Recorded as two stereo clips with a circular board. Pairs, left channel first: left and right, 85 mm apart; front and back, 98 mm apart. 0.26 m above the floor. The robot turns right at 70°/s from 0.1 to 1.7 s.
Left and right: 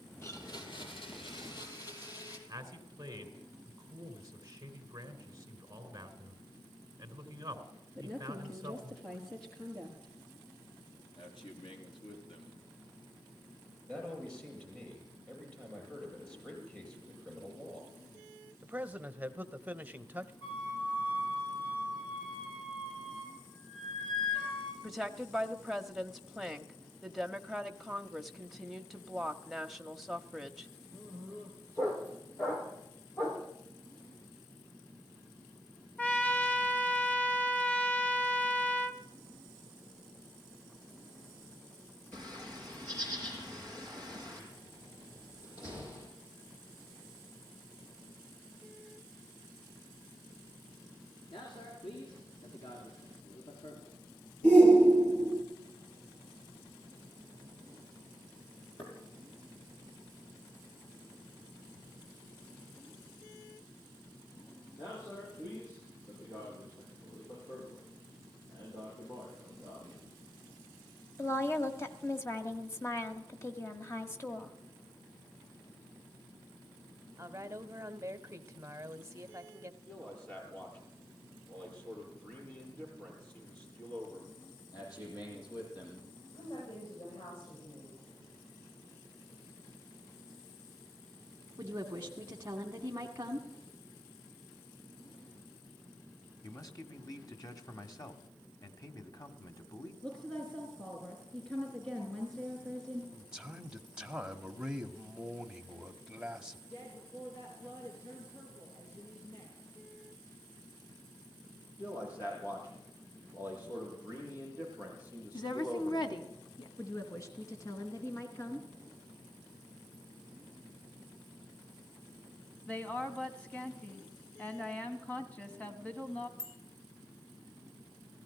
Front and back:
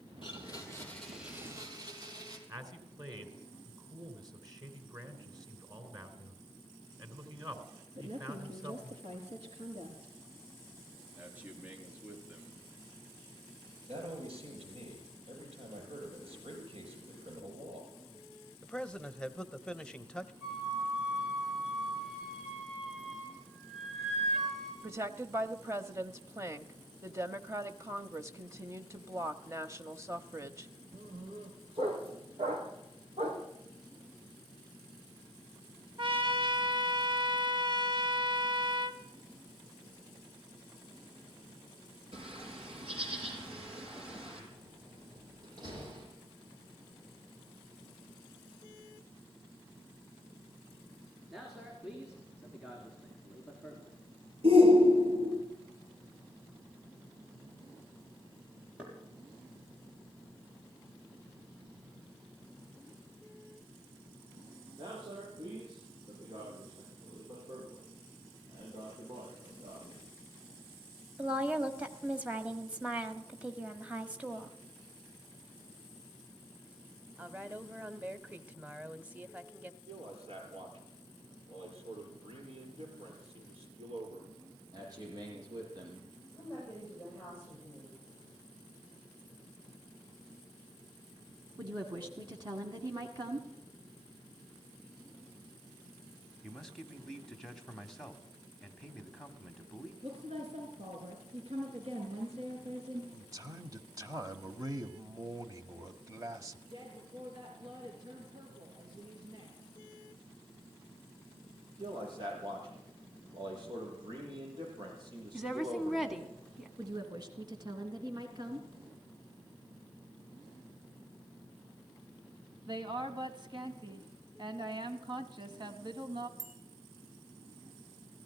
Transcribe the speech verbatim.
As he played, the coolness of shady branches seemed all about him, and looking up, but he found himself... But nothing can justify such conduct. Have you Mings with them? That always seemed to me, every time I heard of it, a straight case for the criminal law. The president had put the finishing touch... Protected by the president's plank, the Democratic Congress continued to block national suffrage. Now, sir, please, let the guard listen a little bit further. Now, sir, please, let the guard listen a little bit further. And Doctor Barton, um, The lawyer looked up from his writing and smiled at the figure on the high stool. I'll ride over on Bear Creek tomorrow and see if I can get... Still, I sat watching, while a sort of dreamy indifference seemed to steal over me. That's you Mings with them. Come up into the house with me. Would you have wished me to tell him that he might come? You must give me leave to judge for myself, and pay me the compliment of belief. Look to thyself, Oliver. You come up again Wednesday or Thursday? From time to time, a ray of morning or a glass of... Dead before that blood had turned purple on Jimmy's neck. Still, I sat watching, while a sort of dreamy indifference seemed to... Is everything ready? Yeah. Would you have wished me to tell him that he might come? They are but scanty, and I am conscious have little not...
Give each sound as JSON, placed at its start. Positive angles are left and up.
{"t": 0.2, "sound": "a blender", "azimuth_deg": 30, "distance_m": 3.5}
{"t": 2.5, "sound": "a man speaking", "azimuth_deg": -140, "distance_m": 3.5}
{"t": 8.0, "sound": "a woman speaking", "azimuth_deg": 175, "distance_m": 5.5}
{"t": 11.2, "sound": "a man speaking", "azimuth_deg": 105, "distance_m": 4.5}
{"t": 13.9, "sound": "a man speaking", "azimuth_deg": 165, "distance_m": 8.5}
{"t": 18.6, "sound": "a man speaking", "azimuth_deg": -65, "distance_m": 0.9}
{"t": 20.4, "sound": "a flute", "azimuth_deg": 95, "distance_m": 6.5}
{"t": 24.8, "sound": "a woman speaking", "azimuth_deg": -175, "distance_m": 1.0}
{"t": 30.9, "sound": "a dog barking", "azimuth_deg": 155, "distance_m": 6.5}
{"t": 36.0, "sound": "a trumpet", "azimuth_deg": 160, "distance_m": 1.4}
{"t": 42.1, "sound": "a bird", "azimuth_deg": 160, "distance_m": 7.0}
{"t": 44.5, "sound": "a door slam", "azimuth_deg": 140, "distance_m": 8.5}
{"t": 51.3, "sound": "a man speaking", "azimuth_deg": 95, "distance_m": 3.5}
{"t": 54.4, "sound": "a shout", "azimuth_deg": 165, "distance_m": 5.0}
{"t": 58.8, "sound": "knocking", "azimuth_deg": 100, "distance_m": 5.5}
{"t": 64.8, "sound": "a man speaking", "azimuth_deg": 135, "distance_m": 9.5}
{"t": 71.2, "sound": "a woman speaking", "azimuth_deg": 115, "distance_m": 1.7}
{"t": 77.2, "sound": "a woman speaking", "azimuth_deg": -115, "distance_m": 1.3}
{"t": 79.9, "sound": "a man speaking", "azimuth_deg": 160, "distance_m": 8.5}
{"t": 84.7, "sound": "a man speaking", "azimuth_deg": 130, "distance_m": 9.0}
{"t": 86.3, "sound": "a woman speaking", "azimuth_deg": 75, "distance_m": 9.5}
{"t": 91.6, "sound": "a woman speaking", "azimuth_deg": -145, "distance_m": 1.8}
{"t": 96.4, "sound": "a man speaking", "azimuth_deg": 85, "distance_m": 1.9}
{"t": 100.0, "sound": "a woman speaking", "azimuth_deg": 170, "distance_m": 8.0}
{"t": 103.1, "sound": "a man speaking", "azimuth_deg": -165, "distance_m": 1.4}
{"t": 106.7, "sound": "a woman speaking", "azimuth_deg": 145, "distance_m": 4.0}
{"t": 111.8, "sound": "a man speaking", "azimuth_deg": 135, "distance_m": 8.0}
{"t": 115.3, "sound": "a woman speaking", "azimuth_deg": 90, "distance_m": 1.9}
{"t": 116.8, "sound": "a woman speaking", "azimuth_deg": 140, "distance_m": 2.5}
{"t": 122.7, "sound": "a woman speaking", "azimuth_deg": 160, "distance_m": 2.0}
{"t": 126.4, "sound": "a bicycle bell", "azimuth_deg": 125, "distance_m": 3.0}